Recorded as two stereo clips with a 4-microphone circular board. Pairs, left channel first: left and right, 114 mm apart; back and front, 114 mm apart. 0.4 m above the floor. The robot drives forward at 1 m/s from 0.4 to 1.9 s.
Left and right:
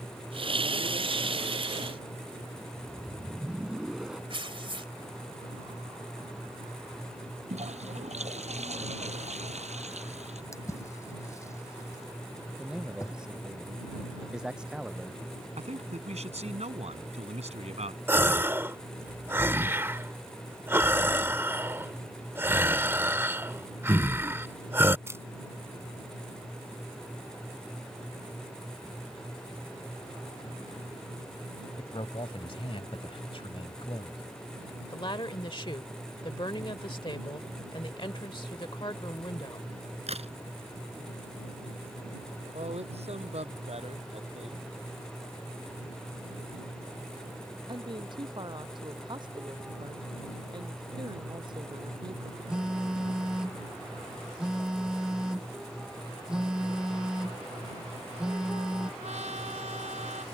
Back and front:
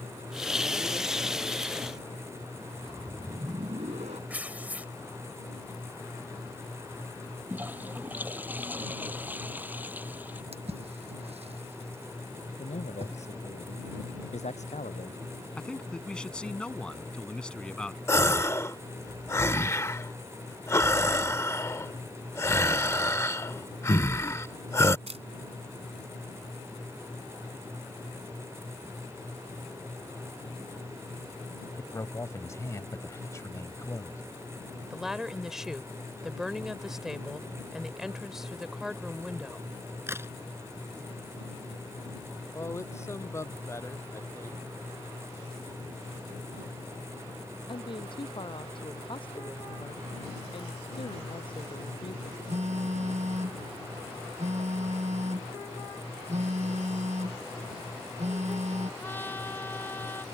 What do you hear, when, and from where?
2.7 s a whoosh: 5° right
4.3 s tearing paper: 75° right
7.5 s a toilet flushing: 75° right
10.5 s a splash: 25° left
12.6 s a man speaking: 170° right
15.6 s a man speaking: 100° right
18.1 s a gasp: 140° right
25.1 s a camera shutter: 20° right
31.8 s a man speaking: 120° left
34.9 s a woman speaking: 85° left
40.1 s a crack: 65° right
42.5 s a man speaking: 115° right
47.7 s a woman speaking: 135° right
52.5 s a phone buzzing: 5° right
59.0 s a trumpet: 105° right